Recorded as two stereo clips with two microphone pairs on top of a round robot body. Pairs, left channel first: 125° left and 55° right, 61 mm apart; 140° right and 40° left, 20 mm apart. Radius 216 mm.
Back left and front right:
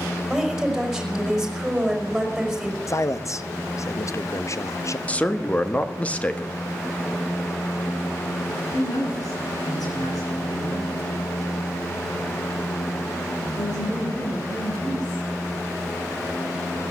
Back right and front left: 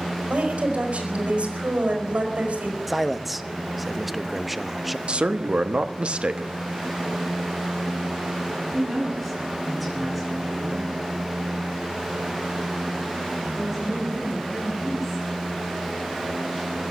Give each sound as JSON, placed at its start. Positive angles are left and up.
{"t": 0.3, "sound": "a woman speaking", "azimuth_deg": 30, "distance_m": 5.0}
{"t": 2.9, "sound": "a man speaking", "azimuth_deg": 120, "distance_m": 1.2}
{"t": 5.1, "sound": "a man speaking", "azimuth_deg": 60, "distance_m": 1.4}
{"t": 8.7, "sound": "a woman speaking", "azimuth_deg": 125, "distance_m": 9.0}
{"t": 13.6, "sound": "a woman speaking", "azimuth_deg": 125, "distance_m": 8.0}